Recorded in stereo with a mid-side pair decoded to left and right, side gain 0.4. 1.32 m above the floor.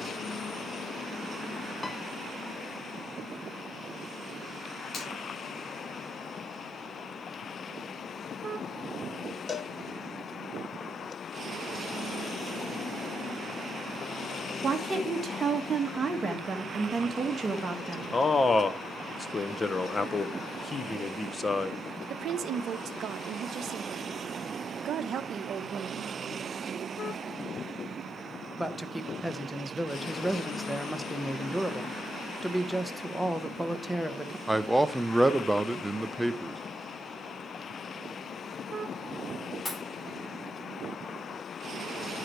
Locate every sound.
1.8 s a piano: 20° left, 0.5 m
4.9 s a finger snap: 45° left, 7.5 m
9.5 s a cowbell: 35° left, 1.0 m
14.6 s a woman speaking: 35° right, 1.2 m
18.1 s a man speaking: 30° left, 0.9 m
22.1 s a woman speaking: 70° right, 0.8 m
28.6 s a man speaking: 5° right, 1.1 m
34.5 s a man speaking: 10° right, 0.6 m
39.6 s a pop: 20° left, 3.5 m